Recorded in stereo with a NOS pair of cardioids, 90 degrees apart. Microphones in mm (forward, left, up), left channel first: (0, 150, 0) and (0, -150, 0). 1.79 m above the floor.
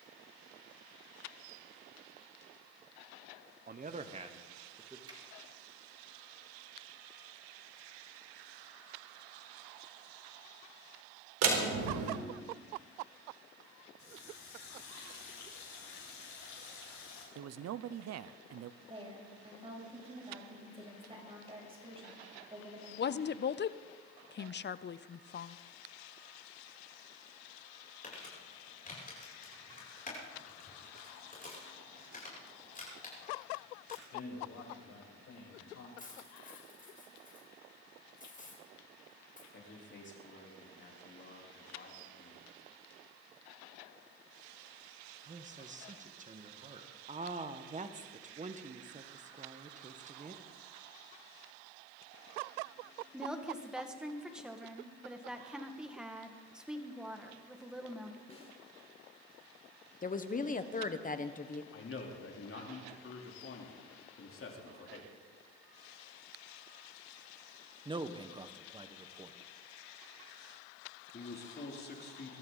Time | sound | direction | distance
3.7 | a man speaking | 30° right | 1.1 m
5.1 | a finger snap | 15° right | 3 m
11.4 | a door slam | 55° right | 4.5 m
14.0 | a running tap | 70° left | 6.5 m
17.4 | a man speaking | 60° right | 0.7 m
18.8 | a woman speaking | 20° right | 7.5 m
23.0 | a woman speaking | 35° left | 0.6 m
28.0 | crumpling | 30° left | 7 m
34.1 | a man speaking | 60° left | 8 m
36.0 | cutlery clinking | 30° left | 4 m
39.5 | a man speaking | 40° left | 4 m
45.2 | a man speaking | 25° right | 1.6 m
47.1 | a woman speaking | 25° right | 1.5 m
53.1 | a woman speaking | 5° right | 2 m
58.3 | a snare drum | 20° left | 7 m
60.0 | a woman speaking | 25° left | 1.4 m
61.7 | a man speaking | 45° left | 3.5 m
67.8 | a man speaking | 15° right | 1.3 m
71.1 | a man speaking | 35° left | 3.5 m